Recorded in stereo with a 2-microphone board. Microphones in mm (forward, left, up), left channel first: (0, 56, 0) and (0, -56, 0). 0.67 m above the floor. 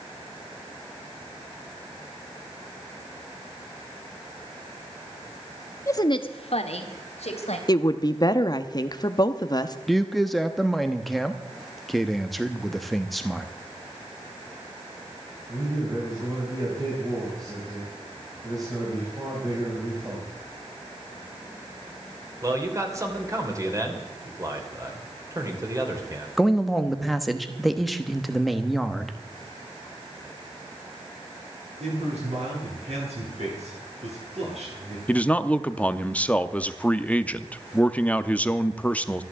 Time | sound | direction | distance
5.9 | a woman speaking | 25° left (ahead or behind) | 1.0 m
7.7 | a woman speaking | 35° left (ahead or behind) | 0.8 m
9.9 | a man speaking | centre (ahead or behind) | 0.8 m
15.5 | a man speaking | 30° right (ahead or behind) | 4.5 m
22.4 | a man speaking | 30° right (ahead or behind) | 3 m
26.4 | a man speaking | centre (ahead or behind) | 1.0 m
31.8 | a man speaking | 70° right (ahead or behind) | 9 m
35.1 | a man speaking | 15° left (ahead or behind) | 0.7 m